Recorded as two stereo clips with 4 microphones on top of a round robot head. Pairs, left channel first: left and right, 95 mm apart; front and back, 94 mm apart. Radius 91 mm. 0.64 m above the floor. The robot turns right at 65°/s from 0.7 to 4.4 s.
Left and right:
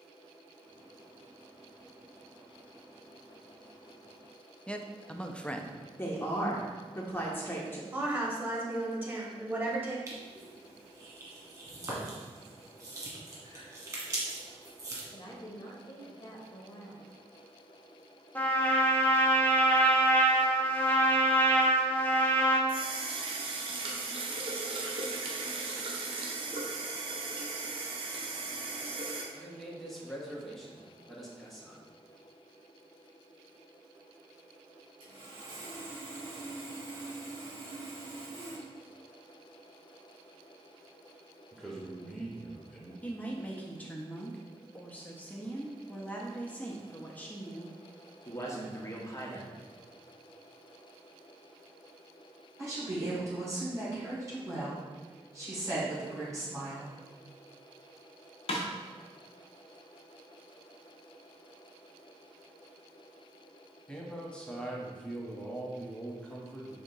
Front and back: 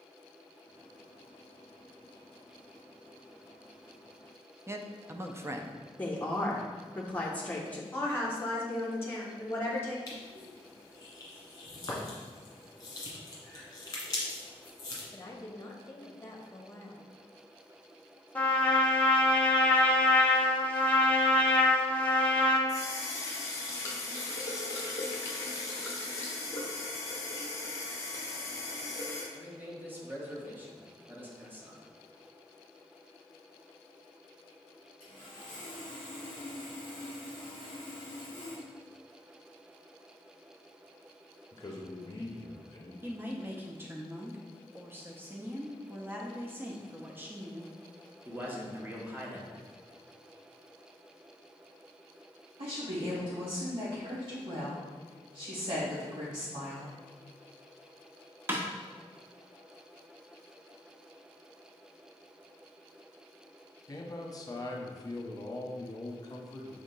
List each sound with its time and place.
4.7 s a man speaking: 160° left, 0.5 m
6.0 s a woman speaking: 55° left, 0.7 m
7.9 s a woman speaking: 40° right, 1.2 m
10.1 s crushing: 45° right, 1.3 m
15.1 s a woman speaking: 55° left, 0.8 m
18.4 s a trumpet: 45° left, 0.8 m
22.7 s a running tap: 60° right, 0.7 m
29.3 s a man speaking: straight behind, 1.0 m
35.0 s sawing: 75° right, 1.9 m
41.5 s a man speaking: straight ahead, 0.7 m
43.0 s a woman speaking: 145° left, 0.7 m
48.2 s a man speaking: 125° left, 1.2 m
52.6 s a woman speaking: 145° right, 1.8 m
58.5 s a snare drum: 110° left, 0.7 m
63.9 s a man speaking: 15° left, 0.9 m